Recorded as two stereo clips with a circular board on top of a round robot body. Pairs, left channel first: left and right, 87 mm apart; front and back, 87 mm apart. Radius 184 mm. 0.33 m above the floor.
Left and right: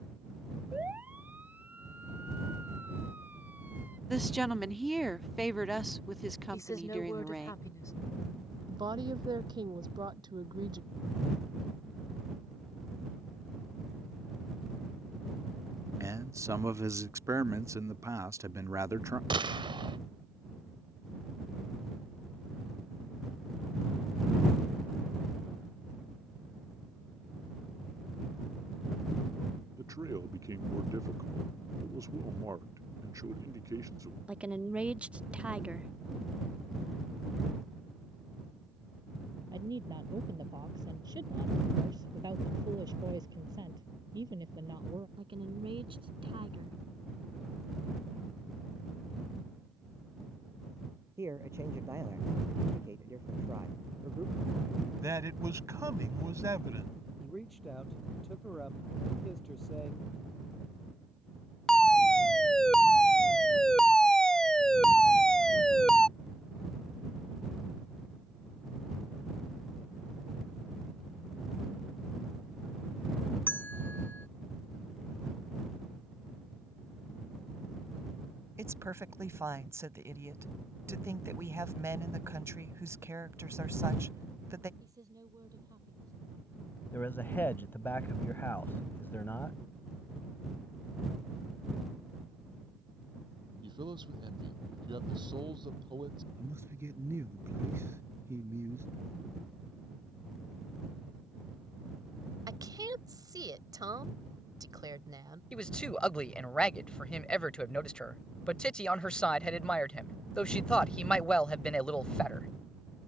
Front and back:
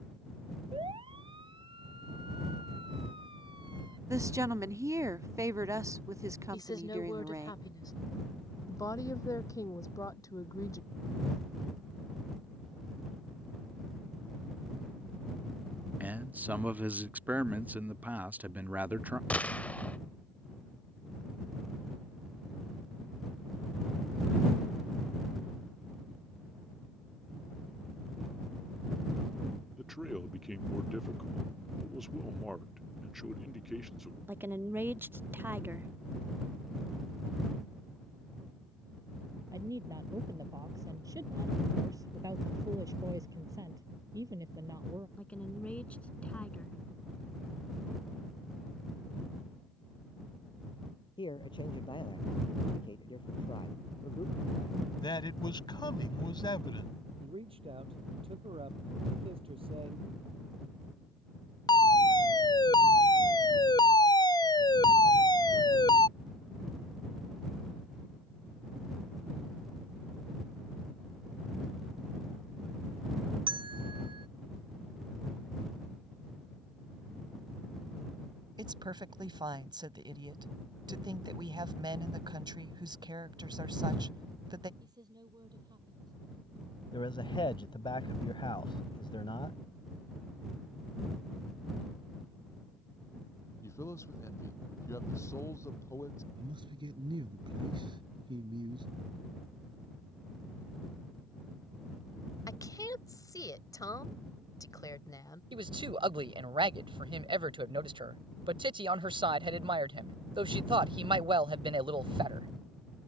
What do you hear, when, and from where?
0.7 s a siren: 160° right
4.1 s a woman speaking: straight behind
6.5 s a woman speaking: 40° left
8.7 s a woman speaking: 55° right
16.0 s a man speaking: 120° right
19.3 s a gunshot: 75° right
29.8 s a man speaking: 95° right
34.3 s a woman speaking: 150° right
39.5 s a woman speaking: 130° right
45.2 s a woman speaking: 75° right
51.2 s a man speaking: 30° right
55.0 s a man speaking: 35° right
57.2 s a man speaking: straight behind
61.7 s a fire alarm: 10° left
73.5 s a bell: 160° left
78.6 s a woman speaking: 150° right
84.8 s a woman speaking: 140° right
86.9 s a man speaking: 25° left
93.6 s a man speaking: 60° right
96.4 s a man speaking: 150° right
102.5 s a woman speaking: 50° right
105.5 s a man speaking: 170° left